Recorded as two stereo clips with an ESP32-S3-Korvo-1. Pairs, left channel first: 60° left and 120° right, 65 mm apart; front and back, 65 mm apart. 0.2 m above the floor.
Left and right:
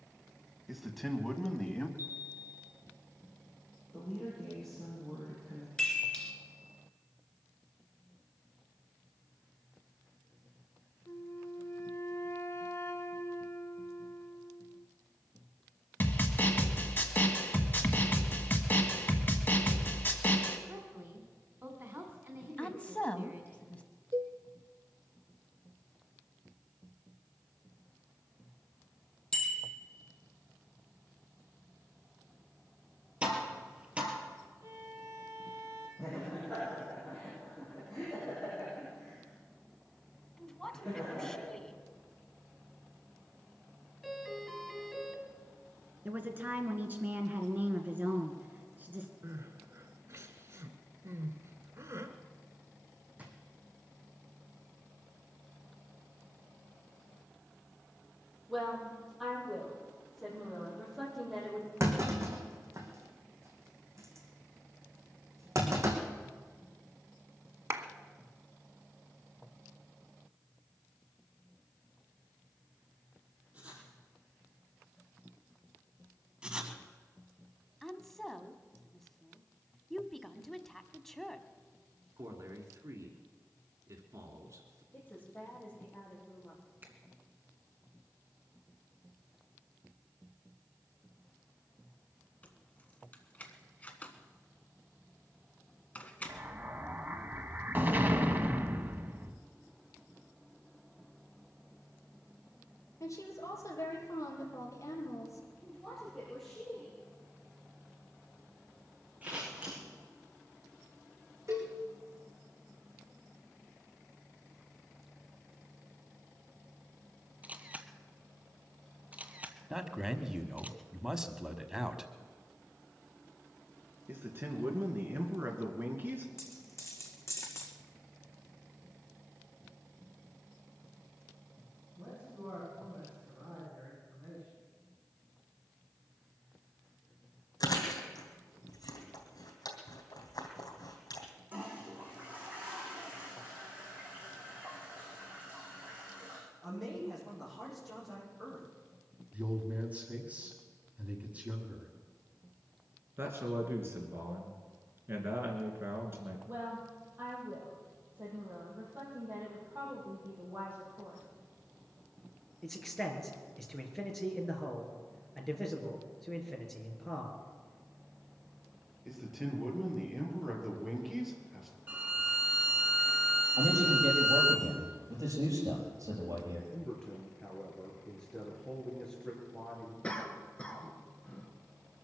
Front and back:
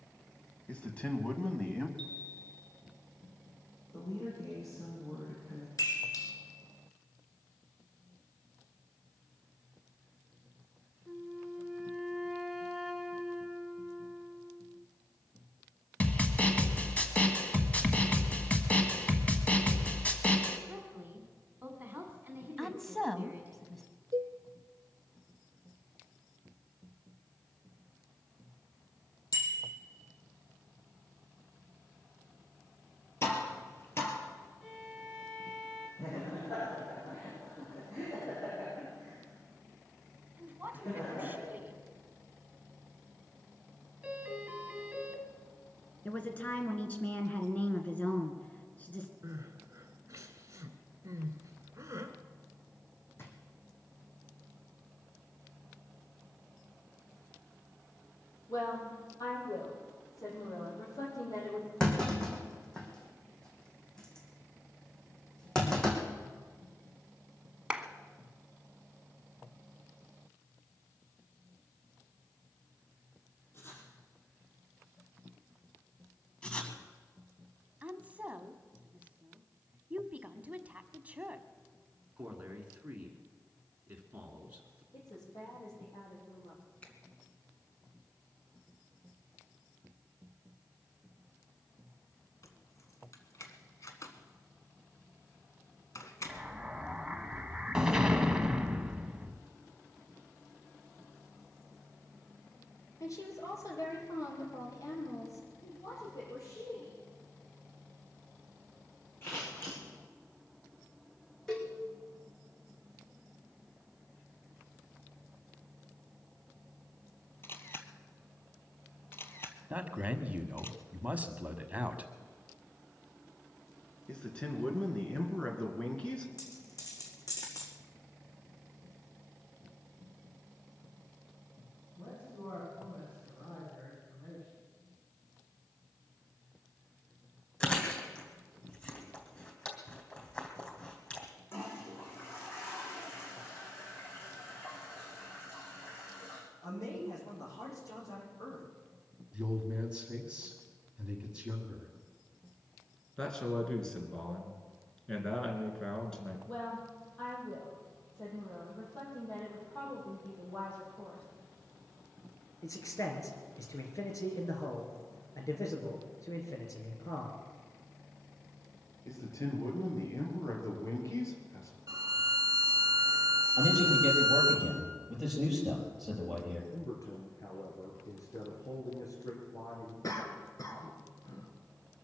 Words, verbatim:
Is the Tin Woodman the imp? The leader gave some word kind of. Both the helps and the hindrances of the spirit. And what about she? There was a time when each man had a name of his own. She just... Well, I will, said Marilla, reflecting that it was... And so, you've begun to attack the church. Corollary three. It follows. It's as bad as the attic room up. And she was also very fond of all the animals. What if it were she? Not Granny, you know. You mustn't let it out. Is the Tin Woodman the Emperor of the Winkies? Let's do our comments for either information. A maid has one of the hardest jobs on earth. The old man's face, and it gets younger. That shall I do, said Balin, and that I make vow to my... Well, I will, said Marilla, reflecting that it would probably be the wiser course. Its extent is to infinity in the whole, and divisible to infinity in part. Is the Tin Woodman the Emperor of the Winkies? I'm itching to get to work again with this new stuff, said the white-haired. Pemberton, however, instead of holding a strict body...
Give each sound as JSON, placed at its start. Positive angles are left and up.
{"t": 0.7, "sound": "a man speaking", "azimuth_deg": -40, "distance_m": 1.8}
{"t": 2.0, "sound": "a chime", "azimuth_deg": -75, "distance_m": 3.5}
{"t": 3.9, "sound": "a woman speaking", "azimuth_deg": -25, "distance_m": 6.5}
{"t": 5.8, "sound": "a chime", "azimuth_deg": -15, "distance_m": 3.0}
{"t": 11.1, "sound": "a flute", "azimuth_deg": 90, "distance_m": 1.2}
{"t": 16.0, "sound": "a snare drum", "azimuth_deg": 45, "distance_m": 1.5}
{"t": 20.7, "sound": "a woman speaking", "azimuth_deg": -145, "distance_m": 1.8}
{"t": 22.6, "sound": "a woman speaking", "azimuth_deg": 80, "distance_m": 1.0}
{"t": 24.1, "sound": "a cowbell", "azimuth_deg": -150, "distance_m": 1.4}
{"t": 29.3, "sound": "a bicycle bell", "azimuth_deg": -15, "distance_m": 4.5}
{"t": 33.2, "sound": "tapping", "azimuth_deg": -50, "distance_m": 3.0}
{"t": 34.6, "sound": "a violin", "azimuth_deg": -90, "distance_m": 3.5}
{"t": 36.0, "sound": "laughter", "azimuth_deg": -25, "distance_m": 7.5}
{"t": 40.4, "sound": "a woman speaking", "azimuth_deg": 135, "distance_m": 1.3}
{"t": 44.0, "sound": "a doorbell", "azimuth_deg": 150, "distance_m": 2.0}
{"t": 46.0, "sound": "a woman speaking", "azimuth_deg": -65, "distance_m": 2.0}
{"t": 49.2, "sound": "crying", "azimuth_deg": -150, "distance_m": 1.5}
{"t": 53.2, "sound": "a drawer", "azimuth_deg": -55, "distance_m": 2.5}
{"t": 58.5, "sound": "a woman speaking", "azimuth_deg": -30, "distance_m": 6.5}
{"t": 61.8, "sound": "a clunk", "azimuth_deg": -80, "distance_m": 3.5}
{"t": 67.7, "sound": "a clap", "azimuth_deg": -115, "distance_m": 1.2}
{"t": 73.5, "sound": "writing", "azimuth_deg": -55, "distance_m": 4.5}
{"t": 76.4, "sound": "writing", "azimuth_deg": -60, "distance_m": 1.6}
{"t": 77.8, "sound": "a woman speaking", "azimuth_deg": 140, "distance_m": 1.1}
{"t": 82.2, "sound": "a man speaking", "azimuth_deg": -115, "distance_m": 2.5}
{"t": 84.9, "sound": "a woman speaking", "azimuth_deg": -5, "distance_m": 7.5}
{"t": 86.8, "sound": "a finger snap", "azimuth_deg": -70, "distance_m": 2.5}
{"t": 92.4, "sound": "keys jangling", "azimuth_deg": 0, "distance_m": 1.4}
{"t": 96.3, "sound": "an explosion", "azimuth_deg": -115, "distance_m": 1.1}
{"t": 103.0, "sound": "a woman speaking", "azimuth_deg": 25, "distance_m": 4.0}
{"t": 105.6, "sound": "a woman speaking", "azimuth_deg": -25, "distance_m": 5.0}
{"t": 109.2, "sound": "scissors", "azimuth_deg": -55, "distance_m": 7.5}
{"t": 111.5, "sound": "a cowbell", "azimuth_deg": -80, "distance_m": 5.0}
{"t": 117.4, "sound": "a camera shutter", "azimuth_deg": -55, "distance_m": 0.9}
{"t": 119.7, "sound": "a man speaking", "azimuth_deg": 175, "distance_m": 1.1}
{"t": 124.1, "sound": "a man speaking", "azimuth_deg": -70, "distance_m": 2.5}
{"t": 126.4, "sound": "a dropped coin", "azimuth_deg": 20, "distance_m": 2.0}
{"t": 131.9, "sound": "a man speaking", "azimuth_deg": -60, "distance_m": 9.5}
{"t": 137.6, "sound": "chewing", "azimuth_deg": 70, "distance_m": 3.0}
{"t": 141.5, "sound": "a toilet flushing", "azimuth_deg": -55, "distance_m": 7.5}
{"t": 146.6, "sound": "a man speaking", "azimuth_deg": -30, "distance_m": 8.0}
{"t": 149.3, "sound": "a man speaking", "azimuth_deg": -130, "distance_m": 1.7}
{"t": 153.2, "sound": "a man speaking", "azimuth_deg": -80, "distance_m": 3.0}
{"t": 156.5, "sound": "a woman speaking", "azimuth_deg": -65, "distance_m": 6.5}
{"t": 162.6, "sound": "a man speaking", "azimuth_deg": -25, "distance_m": 3.5}
{"t": 169.1, "sound": "a man speaking", "azimuth_deg": -35, "distance_m": 4.0}
{"t": 171.9, "sound": "a violin", "azimuth_deg": 180, "distance_m": 1.1}
{"t": 173.6, "sound": "a man speaking", "azimuth_deg": -95, "distance_m": 5.0}
{"t": 176.7, "sound": "a man speaking", "azimuth_deg": -20, "distance_m": 3.0}
{"t": 180.0, "sound": "a cough", "azimuth_deg": -10, "distance_m": 3.5}